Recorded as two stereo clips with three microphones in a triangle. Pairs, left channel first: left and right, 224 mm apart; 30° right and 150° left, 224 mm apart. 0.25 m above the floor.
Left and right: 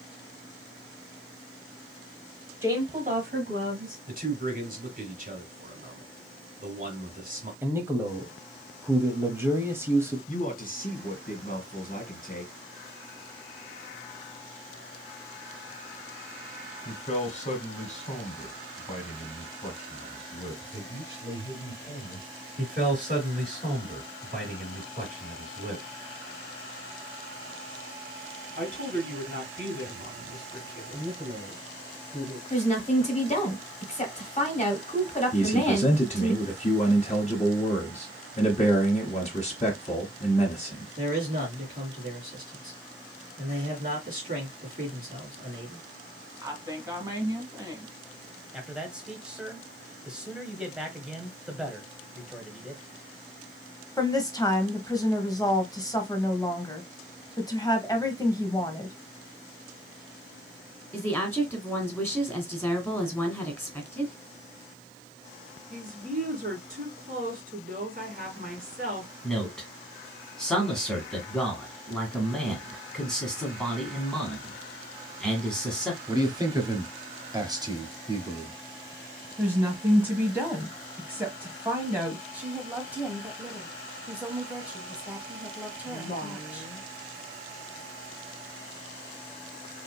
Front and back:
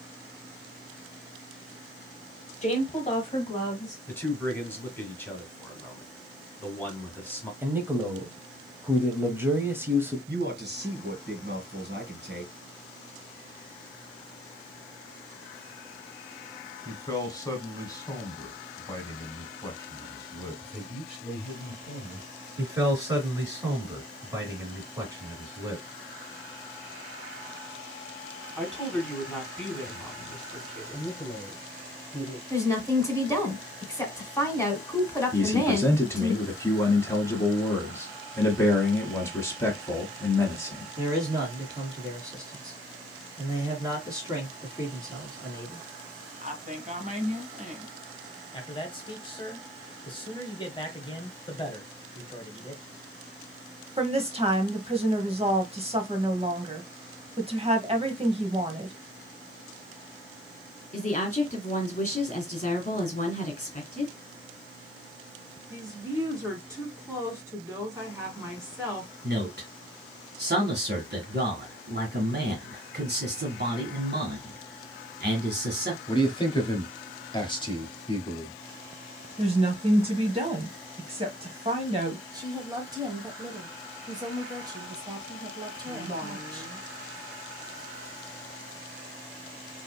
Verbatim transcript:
Jane pulled off her gloves. The two brigands looked at each other for a moment. The one with a smile. And Niccolo, who the luxurious use of... You ought to see what big mouthfuls I can take. He fell suddenly somber, biting and reflecting his lips. They each lay hidden pain. He fell suddenly somber, biting in reflection of his lips. I told her you would not be there, Mom, whispered Kitty. There's nothing to be done, except to find out who put up Easy the man. He presented to me with a few unintelligible words, and a bearing at once respectful and menacing. There is none to come to their assistance, and they have not the strength to free themselves unaided. I think I may hear things. After that speech, sir, the sooner you get back again, the better, retorted Edith. From this time, the prisoner resolved to suffer no longer, but to have everything he wanted. Is the object of one's wishes as desirable as one had expected? These views are too close to those I have myself. Note. Some assert that God, like a man, consists of body and mind, and is susceptible... What do you think of him? Asked he, eagerly. There's nothing to be done, except to find out... She had loved him but little. His only virtue was that he had loved her much.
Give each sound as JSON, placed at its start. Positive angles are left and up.
{"t": 2.6, "sound": "a woman speaking", "azimuth_deg": -20, "distance_m": 1.2}
{"t": 4.1, "sound": "a man speaking", "azimuth_deg": -105, "distance_m": 1.4}
{"t": 7.6, "sound": "a man speaking", "azimuth_deg": -150, "distance_m": 1.0}
{"t": 10.3, "sound": "a man speaking", "azimuth_deg": 130, "distance_m": 1.6}
{"t": 16.9, "sound": "a man speaking", "azimuth_deg": 40, "distance_m": 1.7}
{"t": 20.6, "sound": "a man speaking", "azimuth_deg": -155, "distance_m": 3.0}
{"t": 22.6, "sound": "a man speaking", "azimuth_deg": -135, "distance_m": 2.5}
{"t": 28.6, "sound": "a woman speaking", "azimuth_deg": -115, "distance_m": 2.5}
{"t": 30.9, "sound": "a man speaking", "azimuth_deg": -75, "distance_m": 1.5}
{"t": 32.5, "sound": "a woman speaking", "azimuth_deg": 40, "distance_m": 1.6}
{"t": 35.3, "sound": "a man speaking", "azimuth_deg": 45, "distance_m": 1.4}
{"t": 41.0, "sound": "a man speaking", "azimuth_deg": -135, "distance_m": 2.5}
{"t": 46.4, "sound": "a woman speaking", "azimuth_deg": -160, "distance_m": 1.6}
{"t": 48.5, "sound": "a man speaking", "azimuth_deg": -10, "distance_m": 1.3}
{"t": 54.0, "sound": "a woman speaking", "azimuth_deg": 140, "distance_m": 1.0}
{"t": 60.9, "sound": "a woman speaking", "azimuth_deg": 15, "distance_m": 1.7}
{"t": 65.7, "sound": "a woman speaking", "azimuth_deg": -135, "distance_m": 2.5}
{"t": 69.2, "sound": "a man speaking", "azimuth_deg": 175, "distance_m": 1.6}
{"t": 76.1, "sound": "a man speaking", "azimuth_deg": -50, "distance_m": 1.0}
{"t": 79.4, "sound": "a woman speaking", "azimuth_deg": -165, "distance_m": 1.1}
{"t": 82.3, "sound": "a woman speaking", "azimuth_deg": -165, "distance_m": 1.1}
{"t": 85.9, "sound": "a woman speaking", "azimuth_deg": 120, "distance_m": 1.9}